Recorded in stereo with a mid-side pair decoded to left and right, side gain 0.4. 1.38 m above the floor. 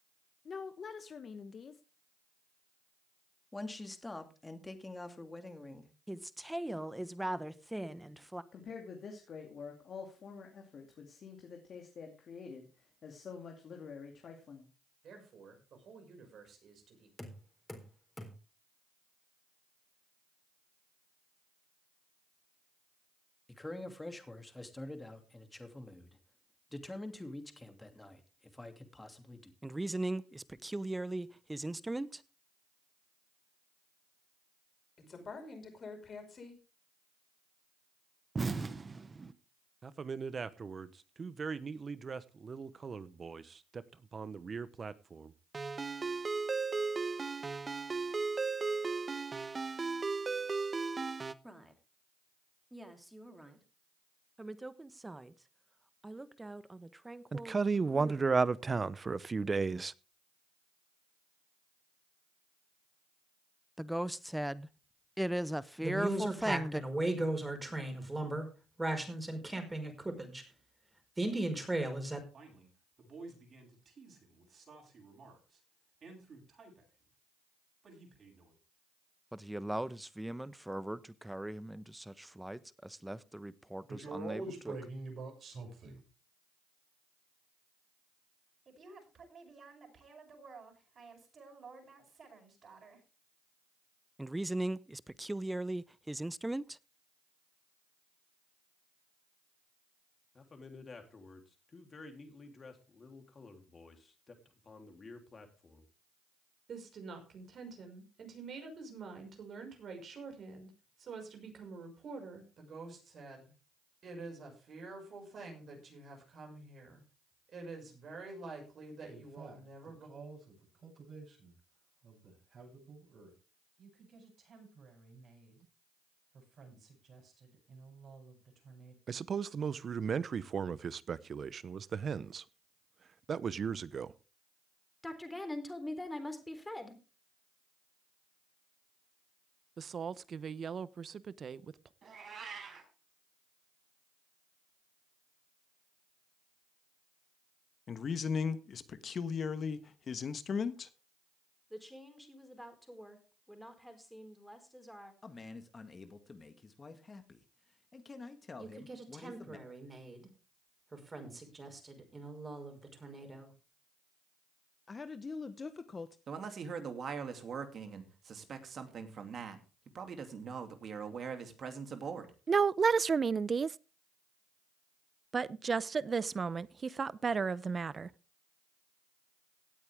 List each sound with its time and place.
0.5 s a woman speaking: 50° left, 1.2 m
3.5 s a woman speaking: 20° left, 2 m
6.1 s a woman speaking: 5° right, 1.4 m
8.5 s a man speaking: 60° left, 2.5 m
15.0 s a man speaking: 60° right, 6 m
17.2 s knocking: 15° left, 4 m
23.5 s a man speaking: 20° left, 2.5 m
29.6 s a man speaking: 10° right, 1.0 m
35.0 s a woman speaking: 45° left, 5.5 m
38.4 s an explosion: 30° right, 1.3 m
39.8 s a man speaking: 40° right, 1.0 m
45.5 s a ringtone: 30° right, 0.9 m
51.4 s a woman speaking: straight ahead, 3 m
54.4 s a woman speaking: 15° right, 1.2 m
57.3 s a man speaking: 30° right, 0.7 m
63.8 s a woman speaking: straight ahead, 0.8 m
65.8 s a man speaking: 10° right, 5 m
72.3 s a man speaking: 50° right, 9.5 m
79.3 s a man speaking: 5° right, 1.0 m
83.9 s a man speaking: 55° right, 7.5 m
88.7 s a woman speaking: 45° right, 9.5 m
94.2 s a man speaking: 5° right, 0.6 m
100.3 s a man speaking: 40° left, 3.5 m
106.7 s a woman speaking: 55° right, 5.5 m
112.6 s a woman speaking: 55° right, 6.5 m
119.1 s a man speaking: 55° right, 8.5 m
123.8 s a woman speaking: 55° right, 9 m
129.1 s a man speaking: 50° right, 0.8 m
135.0 s a woman speaking: 15° left, 3.5 m
139.8 s a woman speaking: 50° right, 0.8 m
142.0 s a cat meowing: 50° right, 5 m
147.9 s a man speaking: 55° left, 1.2 m
151.7 s a woman speaking: straight ahead, 4.5 m
155.2 s a man speaking: 35° left, 1.7 m
158.6 s a woman speaking: 25° right, 5.5 m
164.9 s a woman speaking: 35° left, 1.0 m
166.3 s a man speaking: 55° right, 3 m
172.5 s a woman speaking: 40° right, 0.5 m
175.3 s a woman speaking: 35° right, 0.6 m